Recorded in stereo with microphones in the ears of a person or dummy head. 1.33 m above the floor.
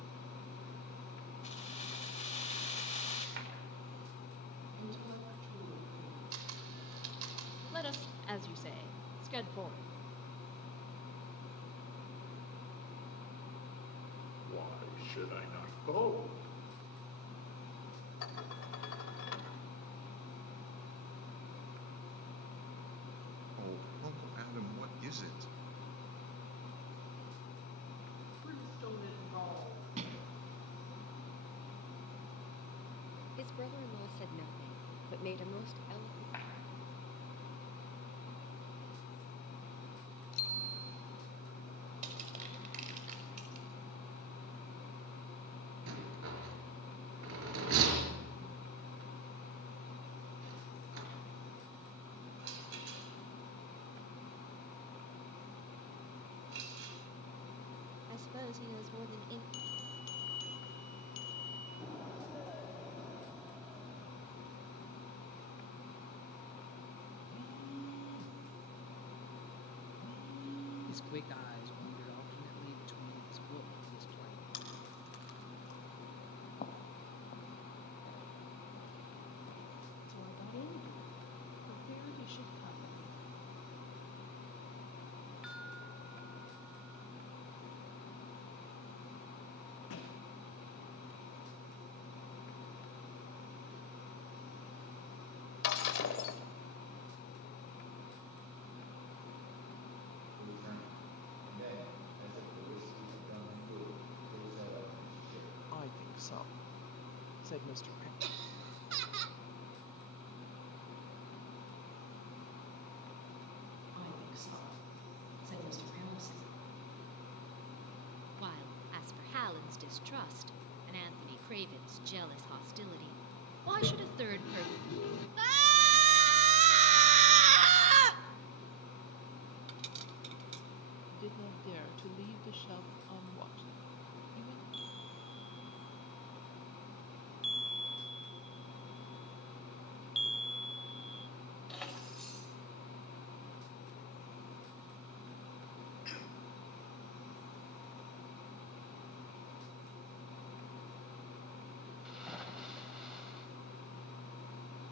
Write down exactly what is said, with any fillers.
Let us, as you say, scud forward. Why should I not go? Oh, Uncle Adam, what is it? Brimstone and gall. His brother-in-law said nothing, but made a most eloquent... I suppose he knows more than any... His quick eyes wandered alternately between his book and his plate. So I got in here, prepared he should come. He drank, and then, as if the whiskey had done him good, took sail in his ship. I think so, said Mister Pen. I think so, said Mister Palliser. While, as for Hallin's distrust and Anthony Craven's jealous hostility, why should a third person... did not dare to leave the shelf unwatched. He went...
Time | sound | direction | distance
1.4 | keys jangling | 40° left (ahead or behind) | 4 m
3.4 | a clap | 55° right (ahead or behind) | 4.5 m
4.8 | a woman speaking | 75° right (ahead or behind) | 9.5 m
6.3 | a camera shutter | 75° right (ahead or behind) | 4.5 m
7.7 | a woman speaking | centre (ahead or behind) | 1.6 m
14.4 | a man speaking | 55° left (ahead or behind) | 4.5 m
18.2 | dishes clattering | 80° left | 3.5 m
23.6 | a man speaking | 60° right (ahead or behind) | 1.4 m
28.4 | a woman speaking | 75° left (ahead or behind) | 3 m
30.0 | a thud | 35° right (ahead or behind) | 2.5 m
33.4 | a woman speaking | 40° left (ahead or behind) | 0.9 m
36.3 | a clap | 15° left (ahead or behind) | 8 m
40.3 | a bicycle bell | 85° left | 4 m
42.0 | crushing | 40° right (ahead or behind) | 5.5 m
45.9 | a rattle | 75° right (ahead or behind) | 5.5 m
52.4 | a rattle | 65° right (ahead or behind) | 6.5 m
58.1 | a woman speaking | 20° right (ahead or behind) | 1.2 m
59.5 | a bell | 70° left (ahead or behind) | 5 m
61.8 | an explosion | centre (ahead or behind) | 2.5 m
67.3 | a phone buzzing | 50° left (ahead or behind) | 3.5 m
70.9 | a man speaking | 40° left (ahead or behind) | 0.6 m
74.5 | chewing | 60° left (ahead or behind) | 4.5 m
76.6 | footsteps | 40° left (ahead or behind) | 3.5 m
80.1 | a woman speaking | 70° left (ahead or behind) | 1.9 m
85.4 | a chime | 5° right (ahead or behind) | 2 m
89.9 | a thud | 75° left (ahead or behind) | 5.5 m
95.6 | breaking glass | 65° left (ahead or behind) | 3 m
100.4 | a man speaking | 60° right (ahead or behind) | 7 m
105.7 | a woman speaking | 40° left (ahead or behind) | 0.9 m
108.2 | laughter | 65° right (ahead or behind) | 1.0 m
114.0 | a woman speaking | 55° right (ahead or behind) | 8 m
118.4 | a woman speaking | 50° right (ahead or behind) | 1.1 m
123.7 | a toilet flushing | 70° left (ahead or behind) | 0.8 m
125.4 | a shout | 40° right (ahead or behind) | 0.7 m
129.7 | a pop | 35° right (ahead or behind) | 1.2 m
131.1 | a woman speaking | 40° left (ahead or behind) | 1.1 m
134.7 | a chime | centre (ahead or behind) | 0.8 m
141.7 | keys jangling | centre (ahead or behind) | 5.5 m
146.1 | a cough | 40° left (ahead or behind) | 2.5 m
152.1 | a splash | centre (ahead or behind) | 4 m